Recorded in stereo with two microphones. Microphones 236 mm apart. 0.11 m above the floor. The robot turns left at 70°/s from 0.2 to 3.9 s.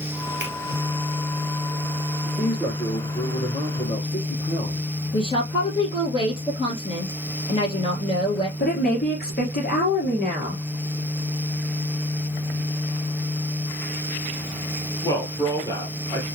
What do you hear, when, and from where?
0.4 s a finger snap: 55° right (ahead or behind), 1.7 m; by 0.5 s 50° right (ahead or behind), 1.7 m
2.2 s a man speaking: 160° right, 2.0 m; by 4.9 s 80° left, 2.0 m
5.1 s a woman speaking: 25° left (ahead or behind), 2 m
8.6 s a woman speaking: 40° left (ahead or behind), 2 m
15.0 s a man speaking: 15° left (ahead or behind), 1.9 m